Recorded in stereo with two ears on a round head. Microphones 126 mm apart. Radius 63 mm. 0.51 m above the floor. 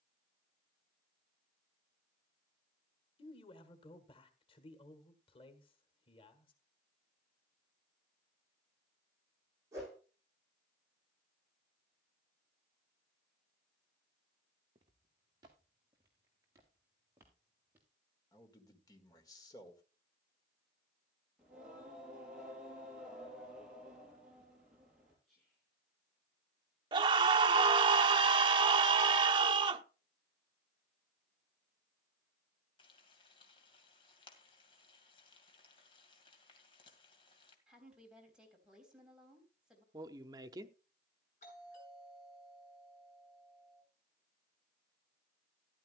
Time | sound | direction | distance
3.2 | a man speaking | 40° left (ahead or behind) | 1.5 m
9.7 | a whoosh | 20° right (ahead or behind) | 9 m
14.8 | footsteps | 35° right (ahead or behind) | 2 m
18.3 | a man speaking | 25° left (ahead or behind) | 1.8 m
21.4 | singing | 5° right (ahead or behind) | 4 m
25.2 | whispering | centre (ahead or behind) | 6 m
26.9 | a scream | 30° right (ahead or behind) | 1.0 m
32.8 | frying | 35° left (ahead or behind) | 2 m
37.7 | a woman speaking | 5° right (ahead or behind) | 3.5 m
39.9 | a man speaking | 25° right (ahead or behind) | 0.8 m
41.4 | a doorbell | 55° left (ahead or behind) | 8 m